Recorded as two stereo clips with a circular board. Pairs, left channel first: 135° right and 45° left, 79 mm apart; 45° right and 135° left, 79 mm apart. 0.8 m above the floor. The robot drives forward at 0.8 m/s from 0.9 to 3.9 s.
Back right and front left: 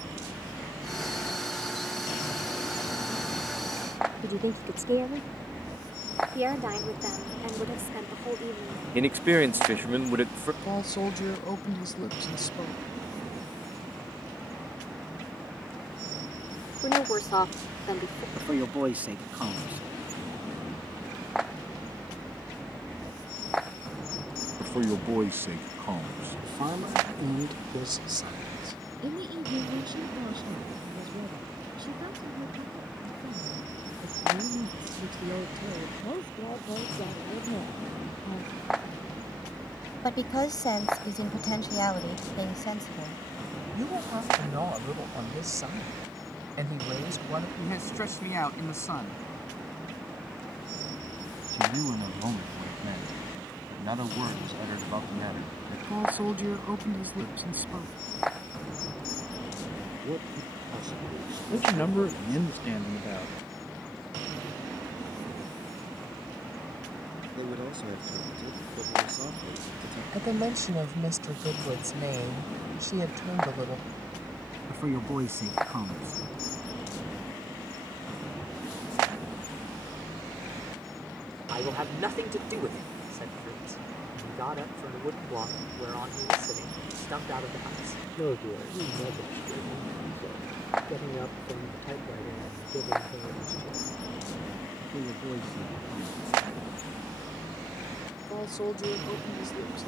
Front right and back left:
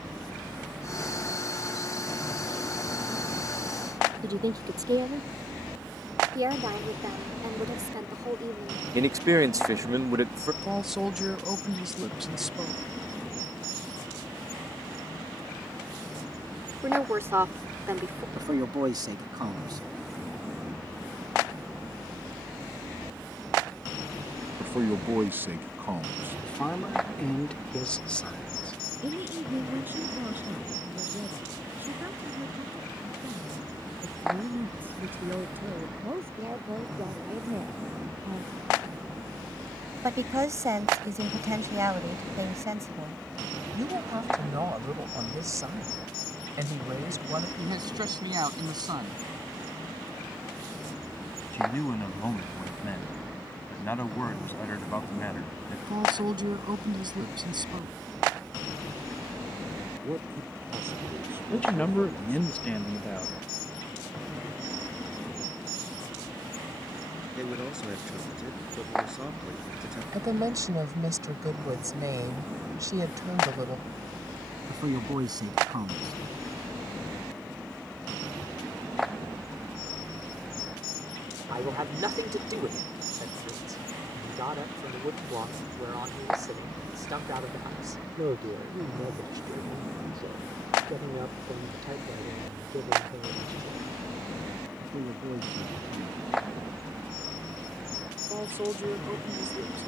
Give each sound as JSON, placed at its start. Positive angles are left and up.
{"t": 4.2, "sound": "a woman speaking", "azimuth_deg": 95}
{"t": 6.3, "sound": "a woman speaking", "azimuth_deg": 100}
{"t": 8.9, "sound": "a man speaking", "azimuth_deg": 105}
{"t": 10.6, "sound": "a man speaking", "azimuth_deg": -140}
{"t": 16.8, "sound": "a woman speaking", "azimuth_deg": -165}
{"t": 18.4, "sound": "a man speaking", "azimuth_deg": 110}
{"t": 24.6, "sound": "a man speaking", "azimuth_deg": 85}
{"t": 26.4, "sound": "a woman speaking", "azimuth_deg": 30}
{"t": 29.0, "sound": "a woman speaking", "azimuth_deg": 70}
{"t": 36.0, "sound": "a woman speaking", "azimuth_deg": -165}
{"t": 40.0, "sound": "a woman speaking", "azimuth_deg": -170}
{"t": 43.7, "sound": "a woman speaking", "azimuth_deg": 90}
{"t": 47.6, "sound": "a man speaking", "azimuth_deg": 170}
{"t": 51.5, "sound": "a man speaking", "azimuth_deg": 20}
{"t": 55.9, "sound": "a man speaking", "azimuth_deg": 110}
{"t": 60.0, "sound": "a man speaking", "azimuth_deg": 75}
{"t": 61.5, "sound": "a man speaking", "azimuth_deg": -100}
{"t": 67.4, "sound": "a man speaking", "azimuth_deg": 55}
{"t": 70.1, "sound": "a woman speaking", "azimuth_deg": 90}
{"t": 74.7, "sound": "a man speaking", "azimuth_deg": 100}
{"t": 81.5, "sound": "a man speaking", "azimuth_deg": 100}
{"t": 88.2, "sound": "a man speaking", "azimuth_deg": 165}
{"t": 94.8, "sound": "a man speaking", "azimuth_deg": 135}
{"t": 98.3, "sound": "a man speaking", "azimuth_deg": -165}